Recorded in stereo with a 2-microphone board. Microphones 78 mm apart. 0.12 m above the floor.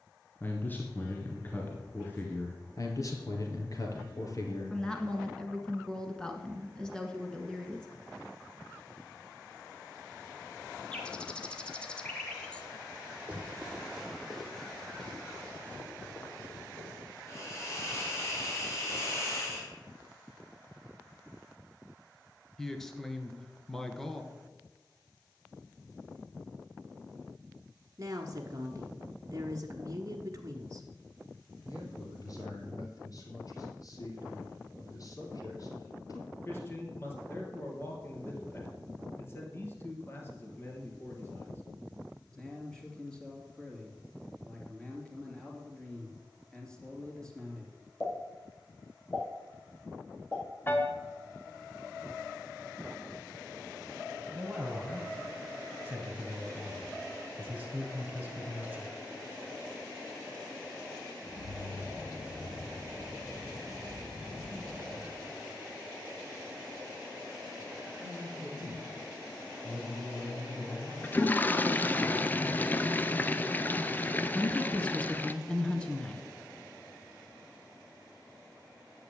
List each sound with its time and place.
0.4 s a man speaking: 25° left (ahead or behind), 1.5 m
2.8 s a man speaking: 45° left (ahead or behind), 3 m
4.7 s a woman speaking: 10° left (ahead or behind), 1.6 m
10.9 s a bird: 15° left (ahead or behind), 1.2 m
13.3 s running footsteps: 20° right (ahead or behind), 3 m; by 17.0 s 30° left (ahead or behind), 4.5 m
17.3 s a hiss: 35° left (ahead or behind), 3.5 m
22.6 s a man speaking: 5° left (ahead or behind), 1.5 m
28.0 s a woman speaking: 40° right (ahead or behind), 1.3 m
31.6 s a man speaking: 50° left (ahead or behind), 4 m
36.4 s a man speaking: 30° left (ahead or behind), 3 m
42.3 s a man speaking: 10° left (ahead or behind), 3 m
48.0 s a pop: 30° left (ahead or behind), 7.5 m
50.7 s a piano: 25° left (ahead or behind), 1.3 m
54.3 s a man speaking: 15° right (ahead or behind), 2.5 m
61.2 s keys jangling: 5° right (ahead or behind), 2.5 m
68.0 s a man speaking: 45° left (ahead or behind), 5.5 m
71.0 s a toilet flushing: 25° left (ahead or behind), 0.6 m
74.3 s a woman speaking: 15° left (ahead or behind), 1.2 m